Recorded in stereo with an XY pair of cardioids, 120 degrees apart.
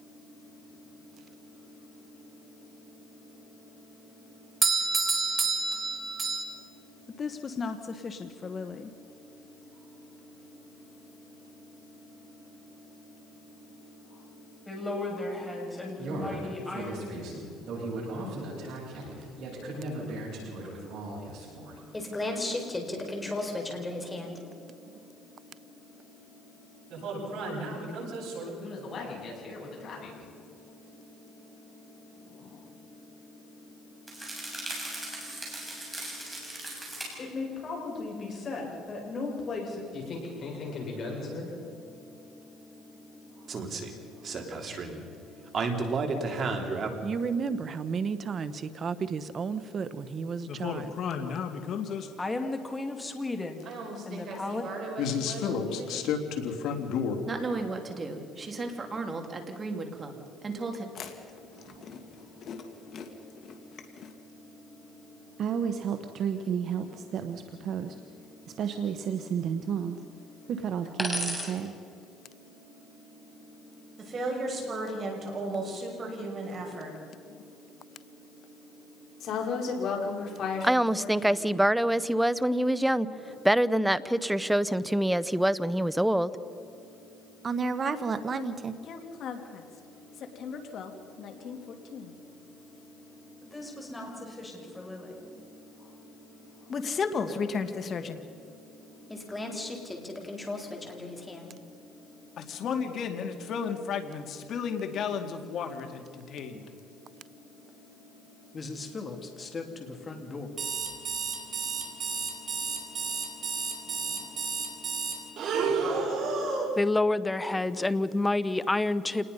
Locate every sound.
4.6 s a doorbell: 30° right, 2.5 m
7.1 s a woman speaking: 30° left, 1.0 m
14.7 s a woman speaking: 5° left, 7.5 m
16.0 s a man speaking: 55° right, 9.5 m
21.9 s a woman speaking: 10° left, 5 m
26.9 s a man speaking: 70° right, 9.5 m
28.6 s a man speaking: 40° left, 9.5 m
34.1 s a crack: 15° right, 7 m
37.2 s a woman speaking: 30° left, 7.5 m
39.9 s a man speaking: 40° left, 7 m
43.5 s a man speaking: 45° right, 3.5 m
47.0 s a woman speaking: 40° right, 1.1 m
50.5 s a man speaking: 50° left, 1.8 m
52.2 s a woman speaking: 10° left, 2 m
53.6 s a woman speaking: 55° right, 5 m
55.0 s a man speaking: 70° left, 3.5 m
57.3 s a woman speaking: 30° right, 3 m
61.0 s chewing: 45° left, 2 m
65.4 s a woman speaking: 55° right, 1.1 m
71.0 s a dropped coin: straight ahead, 3.5 m
74.0 s a woman speaking: 40° right, 6.5 m
79.2 s a woman speaking: 55° left, 5 m
80.6 s a woman speaking: 10° right, 0.6 m
87.4 s a woman speaking: 35° right, 1.4 m
88.8 s a woman speaking: 50° left, 3 m
93.4 s a woman speaking: 10° left, 6 m
96.7 s a woman speaking: 35° left, 1.8 m
99.1 s a woman speaking: 10° left, 4 m
102.4 s a man speaking: 50° left, 2.5 m
108.5 s a man speaking: 25° left, 3 m
110.6 s an alarm clock: 45° right, 4.5 m
115.4 s breathing: 55° right, 5 m
116.8 s a woman speaking: 10° left, 0.7 m